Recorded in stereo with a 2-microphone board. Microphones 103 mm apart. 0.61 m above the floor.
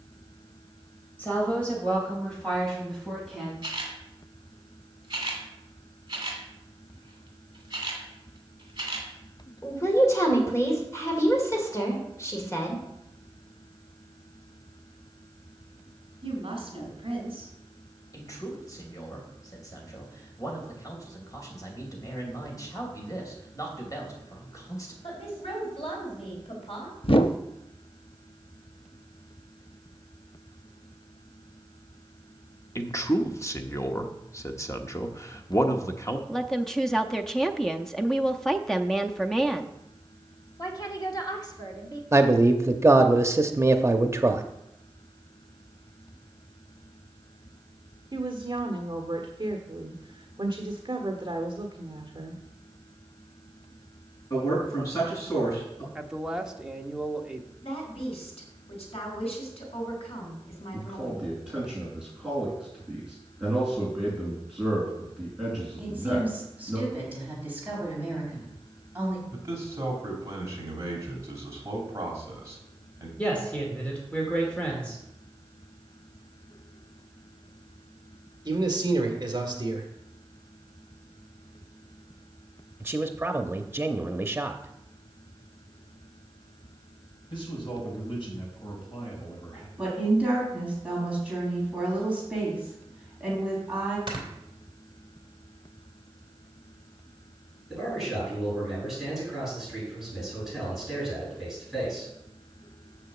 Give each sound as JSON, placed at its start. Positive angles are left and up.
{"t": 1.2, "sound": "a woman speaking", "side_deg": 15, "distance_m": 3.0}
{"t": 3.6, "sound": "a camera shutter", "side_deg": -45, "distance_m": 2.5}
{"t": 9.6, "sound": "a woman speaking", "side_deg": 30, "distance_m": 2.5}
{"t": 16.2, "sound": "a woman speaking", "side_deg": -55, "distance_m": 3.5}
{"t": 18.1, "sound": "a man speaking", "side_deg": 35, "distance_m": 3.0}
{"t": 25.0, "sound": "a woman speaking", "side_deg": 70, "distance_m": 3.5}
{"t": 27.0, "sound": "a whoosh", "side_deg": 60, "distance_m": 0.5}
{"t": 32.8, "sound": "a man speaking", "side_deg": 30, "distance_m": 0.9}
{"t": 36.3, "sound": "a woman speaking", "side_deg": 5, "distance_m": 0.6}
{"t": 40.6, "sound": "a woman speaking", "side_deg": 40, "distance_m": 1.7}
{"t": 42.1, "sound": "a man speaking", "side_deg": -25, "distance_m": 0.7}
{"t": 48.1, "sound": "a woman speaking", "side_deg": -50, "distance_m": 1.3}
{"t": 54.3, "sound": "a man speaking", "side_deg": 35, "distance_m": 5.5}
{"t": 56.0, "sound": "a man speaking", "side_deg": -5, "distance_m": 1.0}
{"t": 57.6, "sound": "a woman speaking", "side_deg": 75, "distance_m": 3.5}
{"t": 60.7, "sound": "a man speaking", "side_deg": -5, "distance_m": 6.0}
{"t": 65.8, "sound": "a woman speaking", "side_deg": -15, "distance_m": 4.5}
{"t": 69.3, "sound": "a man speaking", "side_deg": -30, "distance_m": 3.0}
{"t": 73.2, "sound": "a man speaking", "side_deg": 10, "distance_m": 2.0}
{"t": 78.5, "sound": "a man speaking", "side_deg": -40, "distance_m": 1.9}
{"t": 82.8, "sound": "a man speaking", "side_deg": -20, "distance_m": 0.7}
{"t": 87.3, "sound": "a man speaking", "side_deg": 50, "distance_m": 4.5}
{"t": 89.8, "sound": "a woman speaking", "side_deg": -10, "distance_m": 4.5}
{"t": 94.1, "sound": "snoring", "side_deg": -45, "distance_m": 3.0}
{"t": 97.7, "sound": "a man speaking", "side_deg": -5, "distance_m": 6.5}